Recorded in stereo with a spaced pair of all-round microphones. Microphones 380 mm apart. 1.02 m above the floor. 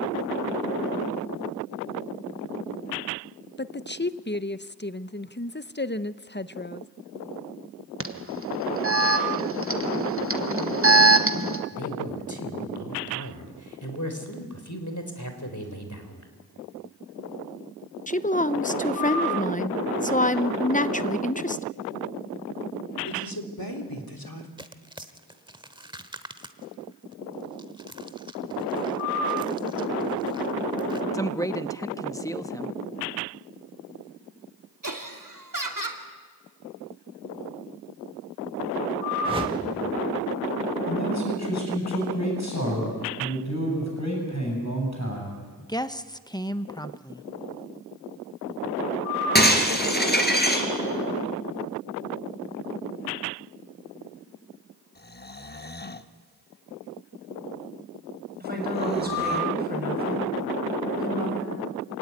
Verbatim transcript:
But the chief beauty of Steventon consisted in its hedgerows. They were too long tired and were asleep a few minutes after they lay down. She belongs to a friend of mine, so I'm naturally interested. It is a baby that I've... Some great intent conceals him. Tristram took great sorrow and endured with great pain long time. Guests came promptly. If I done all this pain for nothing,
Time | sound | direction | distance
3.6 | a woman speaking | 30° left (ahead or behind) | 0.6 m
8.0 | an alarm | 35° right (ahead or behind) | 1.2 m
11.7 | a man speaking | 50° left (ahead or behind) | 3.5 m
18.1 | a woman speaking | 20° left (ahead or behind) | 0.6 m
23.1 | a man speaking | 65° left (ahead or behind) | 3 m
24.6 | tearing paper | 10° right (ahead or behind) | 1.0 m
31.1 | a man speaking | 10° left (ahead or behind) | 1.0 m
34.8 | laughter | 55° right (ahead or behind) | 2.5 m
39.2 | a whoosh | 15° right (ahead or behind) | 2.0 m
40.9 | a man speaking | 45° left (ahead or behind) | 8 m
45.6 | a woman speaking | 10° left (ahead or behind) | 0.9 m
49.4 | breaking glass | 25° left (ahead or behind) | 3 m
55.0 | snoring | 25° left (ahead or behind) | 0.7 m
58.4 | a woman speaking | 25° right (ahead or behind) | 6 m